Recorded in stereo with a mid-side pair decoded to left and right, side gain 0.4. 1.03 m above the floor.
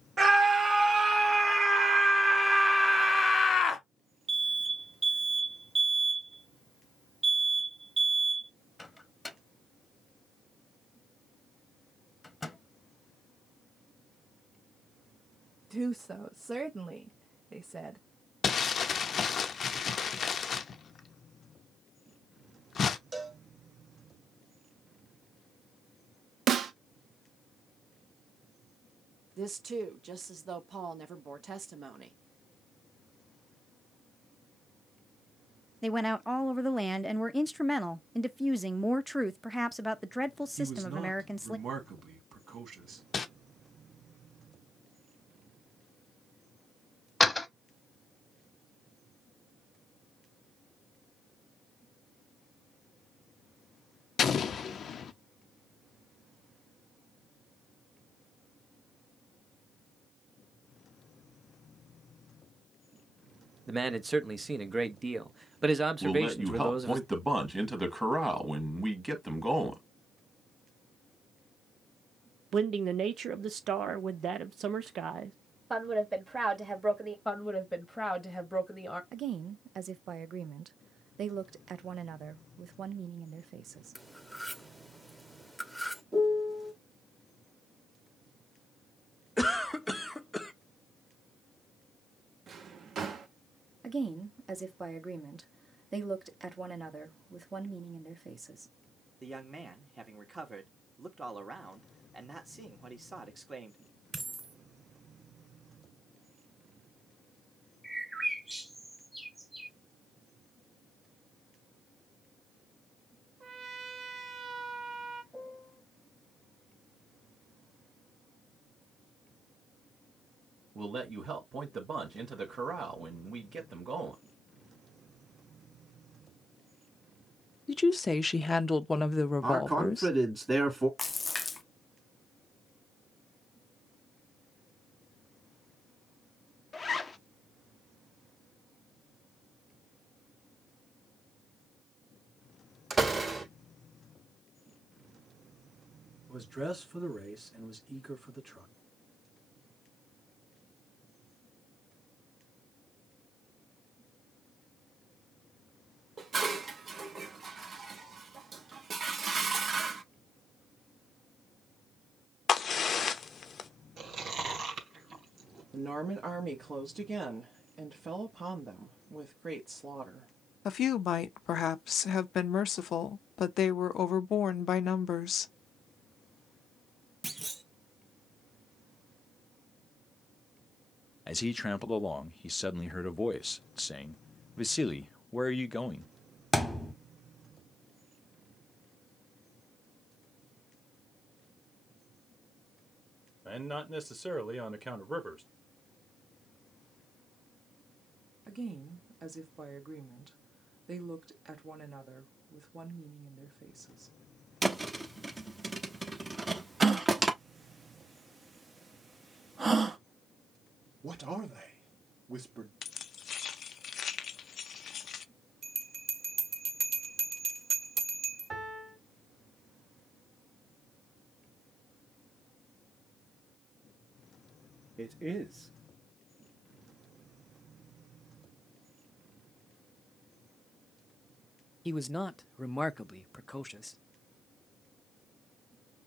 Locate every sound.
0.2 s a scream: 30° right, 1.8 m; by 3.8 s 65° left, 0.8 m
4.3 s an alarm: 35° right, 1.5 m
8.8 s a microwave: 20° left, 1.0 m
15.7 s a woman speaking: 30° right, 0.7 m
18.4 s crumpling: 55° left, 0.6 m
23.1 s a cowbell: 25° right, 1.1 m
26.5 s a snare drum: 65° right, 0.6 m
29.4 s a woman speaking: 55° right, 1.1 m
35.8 s a woman speaking: straight ahead, 0.7 m
40.6 s a man speaking: 65° right, 1.7 m
43.1 s crumpling: 50° left, 0.7 m
47.2 s a door slam: 20° left, 1.0 m
54.2 s an explosion: 60° left, 0.6 m
63.7 s a man speaking: 25° right, 0.8 m
66.0 s a man speaking: 10° right, 1.8 m
72.5 s a man speaking: 65° right, 0.8 m
75.7 s a woman speaking: 25° right, 2.0 m
77.2 s a woman speaking: 10° left, 1.1 m
79.1 s a woman speaking: 65° right, 0.6 m
84.0 s cutlery clinking: 5° right, 1.2 m
86.1 s a piano: 30° right, 1.4 m
89.4 s a cough: 10° left, 0.8 m
92.5 s a drawer: 60° right, 0.9 m
93.8 s a woman speaking: 30° right, 1.3 m
99.2 s a man speaking: 30° right, 1.5 m
104.1 s a dropped coin: 30° right, 2.5 m
107.8 s a bird: 10° right, 1.7 m
113.4 s a trumpet: 45° right, 1.1 m
115.3 s a piano: straight ahead, 1.3 m
120.8 s a man speaking: 60° right, 1.6 m
127.7 s a woman speaking: 30° left, 0.6 m
129.4 s a man speaking: 20° right, 2.5 m
131.0 s a splash: 25° left, 0.6 m
136.7 s a zipper: 35° left, 0.6 m
142.9 s a door slam: 35° right, 2 m
146.3 s a man speaking: 15° right, 1.9 m
156.2 s dishes clattering: 45° right, 0.9 m
162.5 s a crack: 55° left, 0.7 m
164.0 s chewing: 70° right, 1.7 m
165.7 s a woman speaking: 45° right, 1.2 m
170.7 s a woman speaking: 70° left, 0.6 m
177.2 s a clunk: 20° right, 0.5 m
181.3 s a man speaking: 20° left, 0.6 m
186.5 s a thud: 5° left, 1.3 m
193.4 s a man speaking: 15° right, 1.5 m
198.5 s a woman speaking: 40° right, 1.7 m
204.6 s a thud: 20° right, 1.0 m
206.8 s a gasp: 30° right, 1.1 m
211.0 s a man speaking: 40° right, 1.6 m
212.8 s keys jangling: 60° left, 0.5 m
215.6 s a bell: 55° right, 1.1 m
218.5 s a piano: 40° right, 2 m
225.0 s a man speaking: 20° right, 0.9 m
231.8 s a man speaking: 10° left, 0.6 m